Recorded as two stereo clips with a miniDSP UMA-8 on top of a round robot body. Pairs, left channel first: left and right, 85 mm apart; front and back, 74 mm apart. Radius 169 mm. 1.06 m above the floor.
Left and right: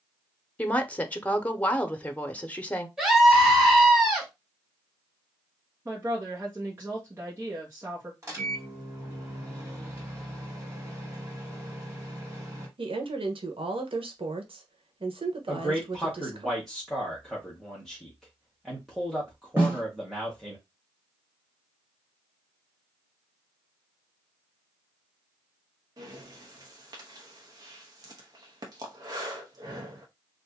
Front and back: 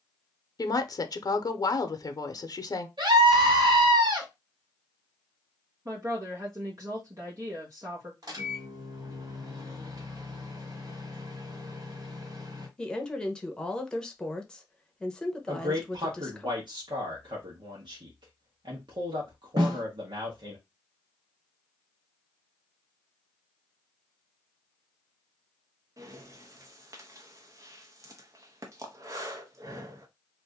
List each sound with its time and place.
0.6 s a woman speaking: 20° left, 0.7 m
3.0 s a scream: 175° right, 1.6 m
5.8 s a woman speaking: 145° right, 1.3 m
8.2 s a microwave: 145° right, 1.7 m
12.8 s a woman speaking: 80° right, 0.9 m
15.5 s a man speaking: straight behind, 1.0 m
19.6 s a snare drum: 155° right, 1.0 m
26.0 s breathing: 135° right, 0.6 m